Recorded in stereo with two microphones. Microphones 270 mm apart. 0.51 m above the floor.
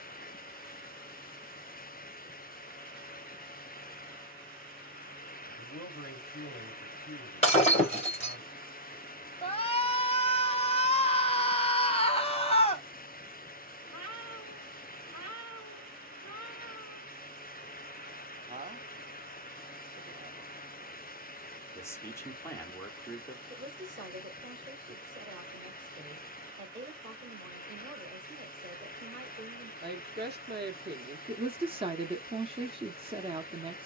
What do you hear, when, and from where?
5.5 s a man speaking: 35° left (ahead or behind), 2 m
7.4 s breaking glass: 25° left (ahead or behind), 2.5 m
9.4 s a shout: 20° left (ahead or behind), 1.1 m
13.9 s a cat meowing: 80° right, 1.3 m
18.5 s a man speaking: 25° right (ahead or behind), 0.9 m
21.8 s a man speaking: 10° left (ahead or behind), 1.5 m
23.5 s a woman speaking: 45° right (ahead or behind), 1.5 m
29.8 s a woman speaking: 40° right (ahead or behind), 0.9 m
31.3 s a woman speaking: 20° right (ahead or behind), 0.8 m